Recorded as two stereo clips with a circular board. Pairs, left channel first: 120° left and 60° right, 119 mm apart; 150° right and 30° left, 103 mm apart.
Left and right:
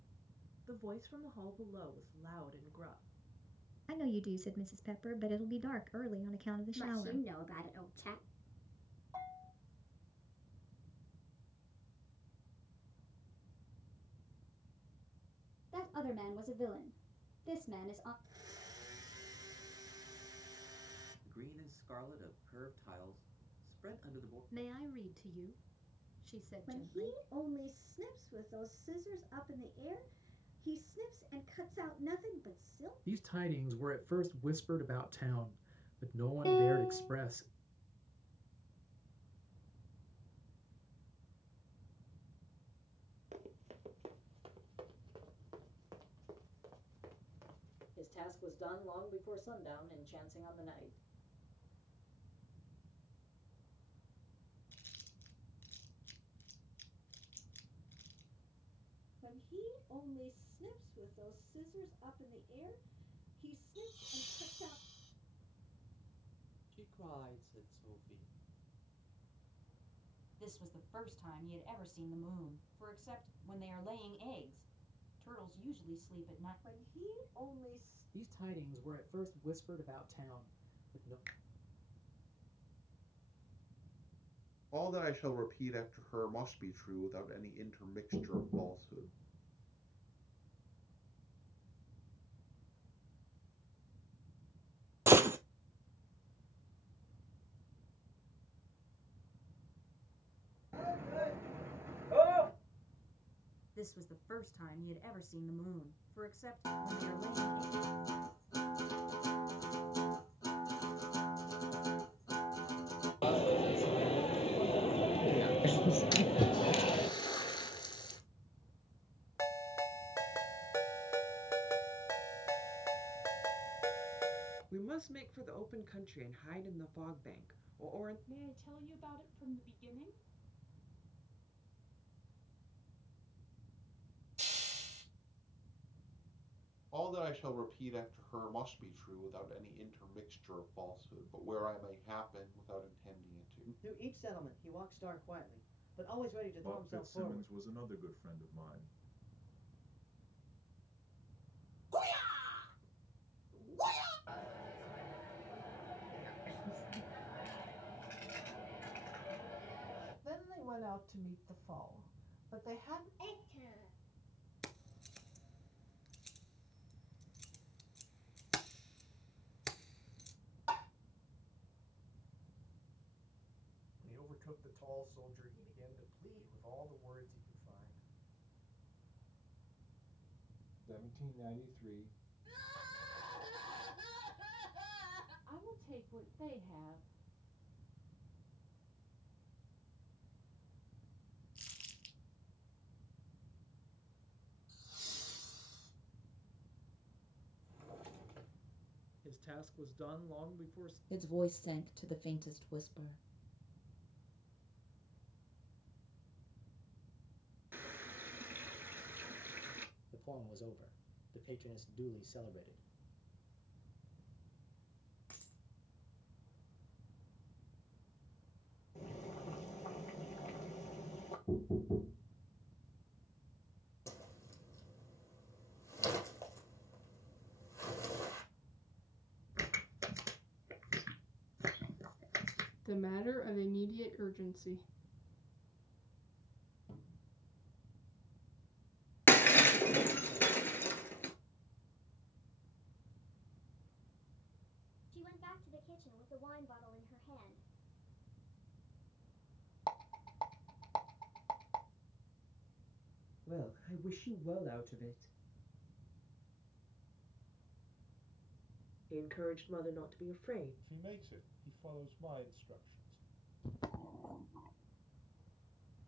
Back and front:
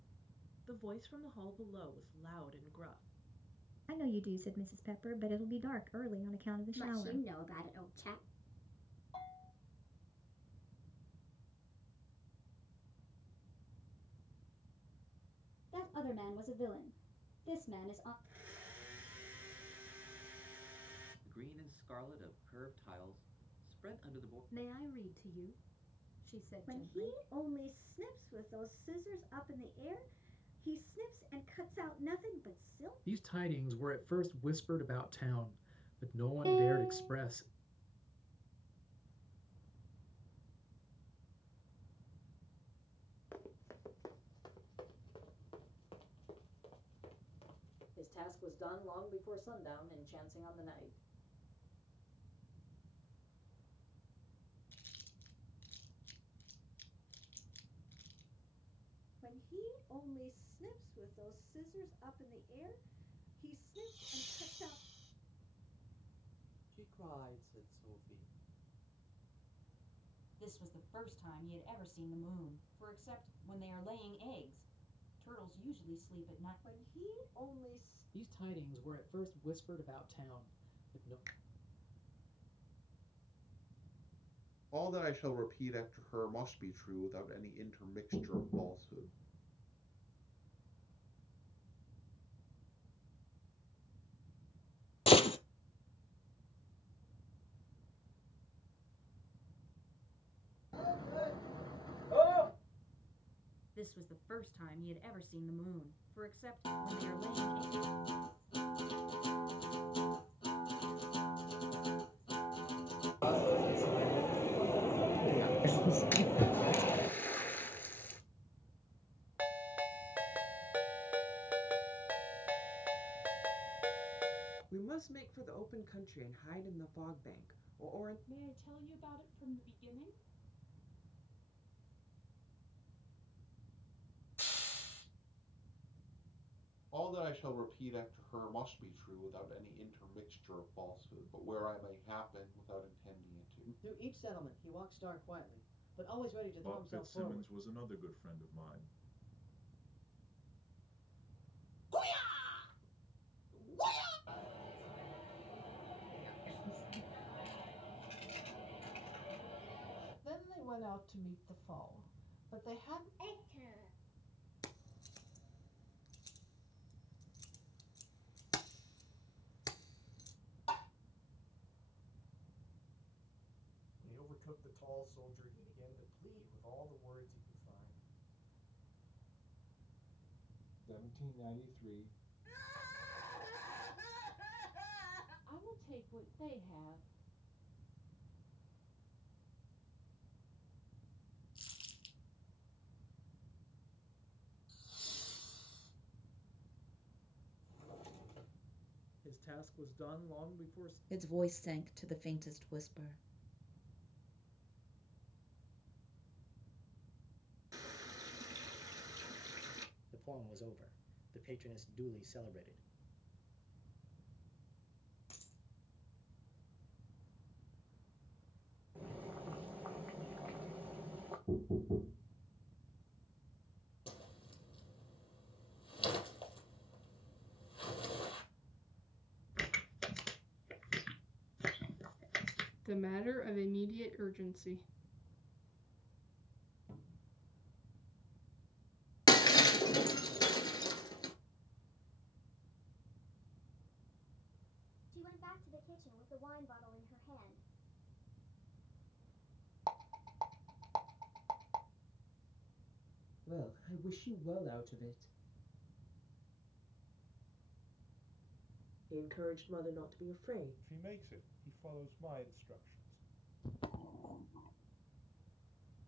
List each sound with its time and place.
0.7 s a woman speaking: 60° right, 1.4 m
3.9 s a woman speaking: 15° left, 1.1 m
6.8 s a woman speaking: 175° left, 1.4 m
9.1 s a bell: 125° right, 4 m
15.7 s a woman speaking: 140° right, 3.5 m
18.2 s a blender: 30° right, 1.5 m
21.2 s a man speaking: 30° right, 1.5 m
24.5 s a woman speaking: 140° right, 1.1 m
26.7 s a woman speaking: 25° right, 1.4 m
33.1 s a man speaking: 90° right, 1.1 m
36.5 s a piano: 70° left, 1.3 m
43.3 s running footsteps: 75° right, 1.5 m; by 47.9 s 130° right, 3.5 m
48.0 s a man speaking: 150° left, 4 m
54.7 s chewing: 170° left, 1.2 m
59.2 s a woman speaking: 55° right, 1.8 m
63.8 s laughter: 120° left, 3 m
66.7 s a man speaking: 150° left, 3 m
70.4 s a woman speaking: 155° right, 4 m
76.6 s a woman speaking: 130° right, 4.5 m
78.1 s a man speaking: 120° right, 2.5 m
81.3 s a finger snap: 10° left, 1.0 m
84.7 s a man speaking: 170° left, 1.4 m
88.1 s knocking: 110° right, 2.5 m
95.1 s a gunshot: 130° right, 0.5 m
100.7 s a shout: 125° right, 1.6 m
103.8 s a woman speaking: 150° left, 1.2 m
106.6 s a guitar: straight behind, 2.5 m
113.2 s a dropped coin: 150° left, 0.6 m
116.1 s a splash: 145° left, 0.8 m
119.4 s a ringtone: 85° left, 0.6 m
124.7 s a woman speaking: 135° right, 1.3 m
128.3 s a woman speaking: 155° right, 3.5 m
134.4 s a hiss: 80° right, 2.5 m
136.9 s a man speaking: 150° right, 3 m
143.8 s a man speaking: 170° right, 2.5 m
146.6 s a man speaking: 75° right, 1.1 m
151.9 s a shout: 120° right, 3.5 m
154.3 s a dropped coin: 165° right, 3.5 m
160.2 s a woman speaking: 125° right, 4 m
163.2 s a child speaking: 105° left, 1.7 m
164.6 s keys jangling: 155° right, 1.1 m
170.7 s tapping: 135° right, 4.5 m
174.0 s a man speaking: 135° right, 4.5 m
180.9 s a man speaking: 130° right, 4 m
182.4 s crying: 90° right, 2.5 m
185.5 s a woman speaking: 125° right, 2.5 m
191.6 s crumpling: 160° right, 2 m
194.7 s laughter: 130° right, 3.5 m
197.6 s a drawer: 135° right, 4 m
199.2 s a man speaking: 130° right, 1.1 m
201.1 s a woman speaking: 120° left, 1.5 m
207.7 s a running tap: 5° left, 1.2 m
210.1 s a man speaking: 110° left, 1.6 m
215.3 s a dropped coin: 165° right, 1.8 m
218.9 s boiling: 105° left, 1.8 m
221.5 s knocking: 60° left, 1.5 m
224.1 s a whoosh: 175° right, 3.5 m
229.6 s a pop: 70° right, 1.1 m
232.8 s a woman speaking: 110° left, 1.4 m
236.9 s a cupboard door: 100° left, 2 m
239.3 s breaking glass: 175° right, 1.0 m
245.1 s a woman speaking: 150° left, 3.5 m
249.9 s a rattle: 75° left, 1.0 m
253.5 s a woman speaking: 175° right, 1.6 m
259.1 s a woman speaking: 45° left, 1.8 m
260.8 s a man speaking: 30° right, 1.7 m
263.6 s footsteps: 165° left, 0.7 m; by 264.9 s 135° right, 1.0 m